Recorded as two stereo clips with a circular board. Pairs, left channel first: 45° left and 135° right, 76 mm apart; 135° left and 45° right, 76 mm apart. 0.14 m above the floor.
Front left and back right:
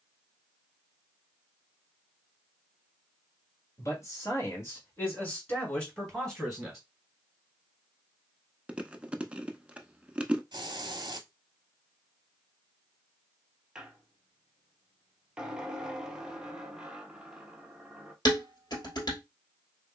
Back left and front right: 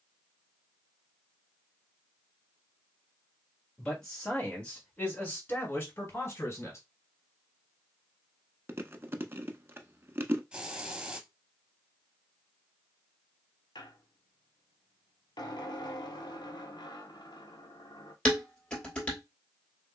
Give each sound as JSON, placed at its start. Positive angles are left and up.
{"t": 3.8, "sound": "a man speaking", "azimuth_deg": 55, "distance_m": 2.0}
{"t": 8.7, "sound": "chewing", "azimuth_deg": -70, "distance_m": 0.5}
{"t": 10.5, "sound": "a hiss", "azimuth_deg": -120, "distance_m": 0.7}
{"t": 13.8, "sound": "a squeak", "azimuth_deg": 145, "distance_m": 0.6}
{"t": 18.2, "sound": "dishes clattering", "azimuth_deg": 60, "distance_m": 1.7}